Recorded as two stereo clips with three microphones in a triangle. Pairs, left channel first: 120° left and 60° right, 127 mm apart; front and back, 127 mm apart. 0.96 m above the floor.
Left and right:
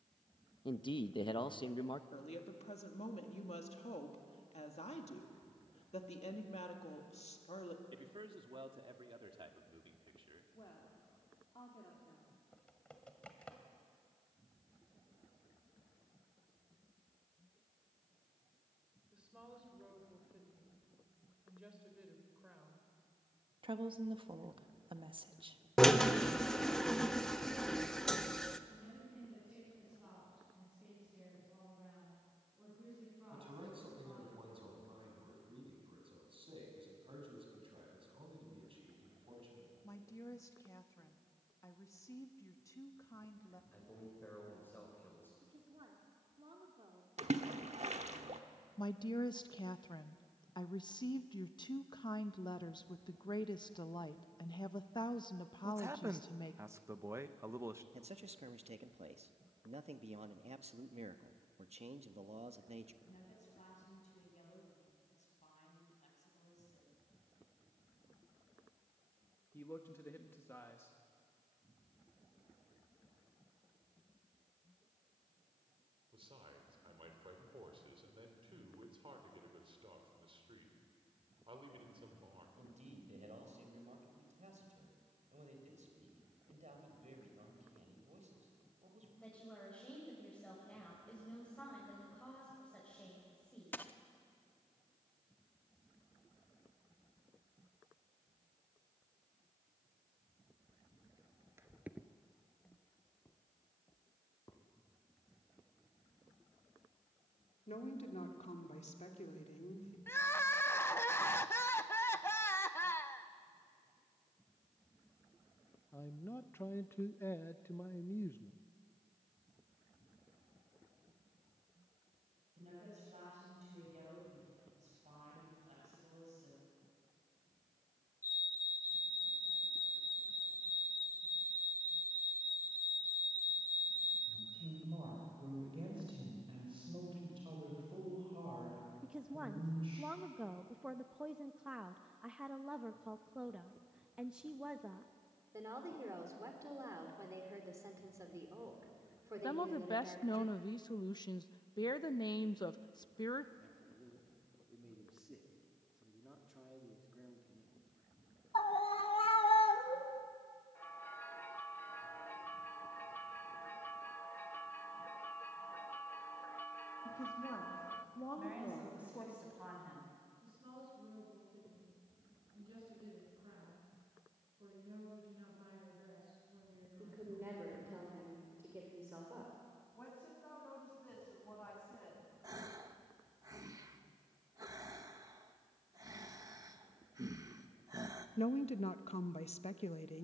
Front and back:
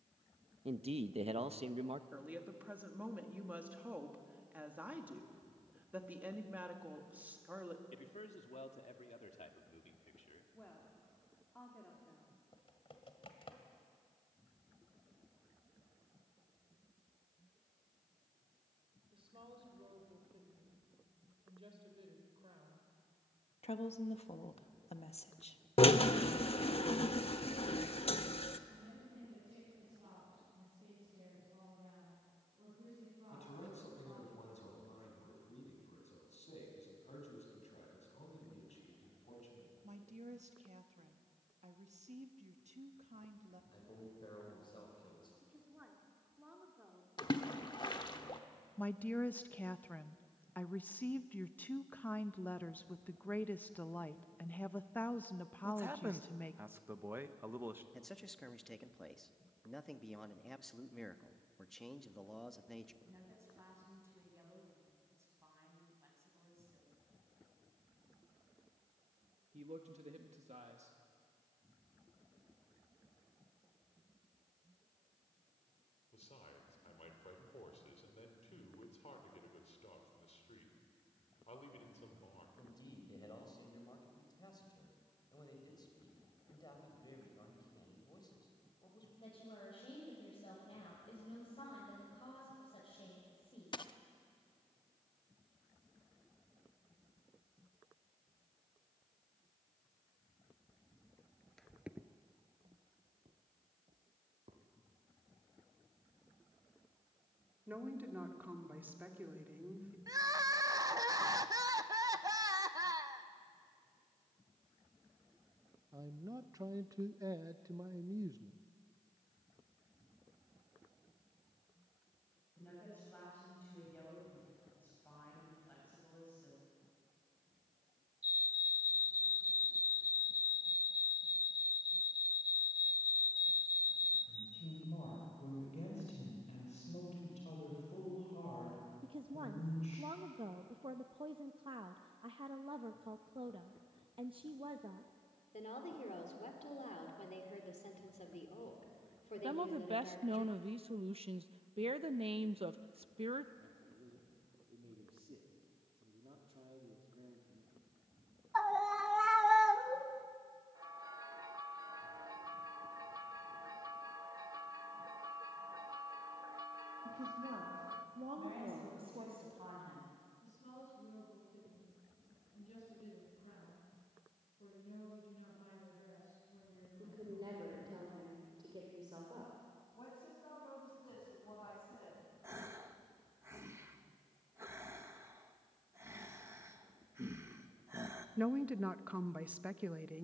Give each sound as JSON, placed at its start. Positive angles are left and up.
{"t": 0.7, "sound": "a man speaking", "azimuth_deg": 160, "distance_m": 0.8}
{"t": 2.1, "sound": "a woman speaking", "azimuth_deg": 105, "distance_m": 2.0}
{"t": 7.9, "sound": "a man speaking", "azimuth_deg": -20, "distance_m": 1.5}
{"t": 10.5, "sound": "a woman speaking", "azimuth_deg": 75, "distance_m": 2.5}
{"t": 12.5, "sound": "typing on a keyboard", "azimuth_deg": 40, "distance_m": 1.8}
{"t": 19.1, "sound": "a woman speaking", "azimuth_deg": -140, "distance_m": 4.0}
{"t": 23.6, "sound": "a woman speaking", "azimuth_deg": -20, "distance_m": 1.2}
{"t": 25.8, "sound": "a drill", "azimuth_deg": 35, "distance_m": 0.9}
{"t": 28.7, "sound": "a woman speaking", "azimuth_deg": -140, "distance_m": 7.5}
{"t": 33.3, "sound": "a man speaking", "azimuth_deg": -20, "distance_m": 6.0}
{"t": 39.8, "sound": "a woman speaking", "azimuth_deg": -175, "distance_m": 1.2}
{"t": 43.7, "sound": "a man speaking", "azimuth_deg": 50, "distance_m": 4.5}
{"t": 45.4, "sound": "a woman speaking", "azimuth_deg": -105, "distance_m": 2.5}
{"t": 47.2, "sound": "a splash", "azimuth_deg": -50, "distance_m": 1.0}
{"t": 48.8, "sound": "a woman speaking", "azimuth_deg": 75, "distance_m": 0.6}
{"t": 55.6, "sound": "a man speaking", "azimuth_deg": -120, "distance_m": 1.0}
{"t": 57.9, "sound": "a man speaking", "azimuth_deg": -85, "distance_m": 1.0}
{"t": 63.0, "sound": "a woman speaking", "azimuth_deg": 110, "distance_m": 7.0}
{"t": 69.5, "sound": "a man speaking", "azimuth_deg": -170, "distance_m": 1.3}
{"t": 76.1, "sound": "a man speaking", "azimuth_deg": -20, "distance_m": 3.5}
{"t": 82.6, "sound": "a man speaking", "azimuth_deg": -55, "distance_m": 4.0}
{"t": 89.2, "sound": "a woman speaking", "azimuth_deg": 40, "distance_m": 5.5}
{"t": 93.7, "sound": "a dropped coin", "azimuth_deg": 45, "distance_m": 0.6}
{"t": 100.7, "sound": "footsteps", "azimuth_deg": -30, "distance_m": 1.3}
{"t": 107.7, "sound": "a woman speaking", "azimuth_deg": 105, "distance_m": 2.5}
{"t": 110.1, "sound": "crying", "azimuth_deg": 170, "distance_m": 0.7}
{"t": 115.9, "sound": "a man speaking", "azimuth_deg": 165, "distance_m": 0.6}
{"t": 122.5, "sound": "a woman speaking", "azimuth_deg": -75, "distance_m": 6.5}
{"t": 128.2, "sound": "a fire alarm", "azimuth_deg": -175, "distance_m": 2.5}
{"t": 134.3, "sound": "a woman speaking", "azimuth_deg": -20, "distance_m": 5.0}
{"t": 139.0, "sound": "a woman speaking", "azimuth_deg": -140, "distance_m": 0.7}
{"t": 145.5, "sound": "a woman speaking", "azimuth_deg": 5, "distance_m": 3.0}
{"t": 149.4, "sound": "a woman speaking", "azimuth_deg": 165, "distance_m": 0.7}
{"t": 153.6, "sound": "a man speaking", "azimuth_deg": -145, "distance_m": 2.5}
{"t": 158.5, "sound": "a scream", "azimuth_deg": 95, "distance_m": 1.2}
{"t": 160.8, "sound": "a bell", "azimuth_deg": 175, "distance_m": 0.8}
{"t": 167.1, "sound": "a woman speaking", "azimuth_deg": 180, "distance_m": 1.9}
{"t": 168.4, "sound": "a woman speaking", "azimuth_deg": -140, "distance_m": 7.0}
{"t": 170.4, "sound": "a woman speaking", "azimuth_deg": -15, "distance_m": 9.5}
{"t": 177.0, "sound": "a woman speaking", "azimuth_deg": -130, "distance_m": 3.5}
{"t": 179.9, "sound": "a woman speaking", "azimuth_deg": 45, "distance_m": 6.0}
{"t": 182.4, "sound": "a gasp", "azimuth_deg": -115, "distance_m": 1.1}
{"t": 188.4, "sound": "a woman speaking", "azimuth_deg": 100, "distance_m": 0.7}